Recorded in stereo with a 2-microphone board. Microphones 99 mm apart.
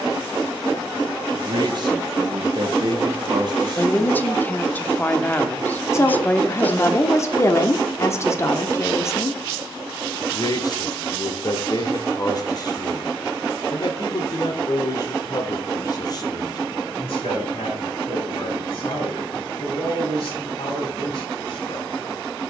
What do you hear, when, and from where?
1.3 s a man speaking: 50° right (ahead or behind), 1.8 m
3.8 s a woman speaking: 20° left (ahead or behind), 0.6 m
5.9 s a woman speaking: 30° left (ahead or behind), 1.0 m
10.2 s a man speaking: 45° left (ahead or behind), 1.5 m
17.0 s a man speaking: 55° left (ahead or behind), 4 m